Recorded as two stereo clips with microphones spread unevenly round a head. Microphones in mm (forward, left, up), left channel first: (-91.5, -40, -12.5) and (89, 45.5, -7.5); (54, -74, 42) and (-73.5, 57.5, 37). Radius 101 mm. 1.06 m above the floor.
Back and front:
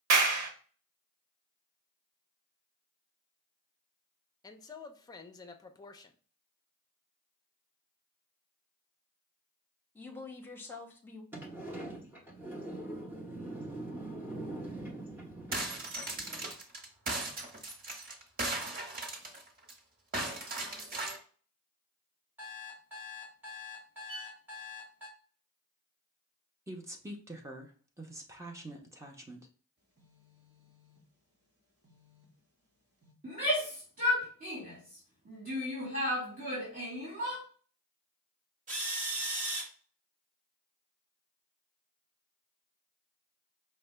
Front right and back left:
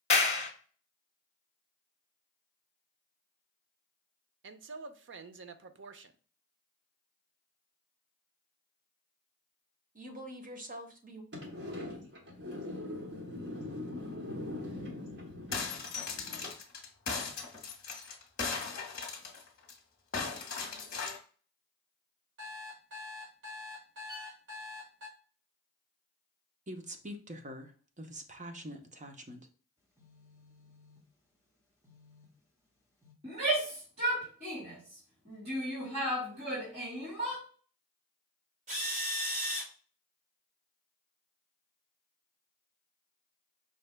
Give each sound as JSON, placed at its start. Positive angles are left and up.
{"t": 0.1, "sound": "a clap", "azimuth_deg": 10, "distance_m": 1.2}
{"t": 4.4, "sound": "a man speaking", "azimuth_deg": 135, "distance_m": 0.6}
{"t": 9.9, "sound": "a woman speaking", "azimuth_deg": 130, "distance_m": 0.9}
{"t": 11.3, "sound": "a sliding door", "azimuth_deg": 105, "distance_m": 0.9}
{"t": 15.5, "sound": "breaking glass", "azimuth_deg": -10, "distance_m": 1.0}
{"t": 22.4, "sound": "an alarm clock", "azimuth_deg": 105, "distance_m": 1.4}
{"t": 24.1, "sound": "a violin", "azimuth_deg": 100, "distance_m": 3.0}
{"t": 26.7, "sound": "a woman speaking", "azimuth_deg": 100, "distance_m": 0.7}
{"t": 29.8, "sound": "a phone buzzing", "azimuth_deg": 60, "distance_m": 1.3}
{"t": 33.2, "sound": "a shout", "azimuth_deg": 75, "distance_m": 2.0}
{"t": 38.7, "sound": "a drill", "azimuth_deg": 80, "distance_m": 1.4}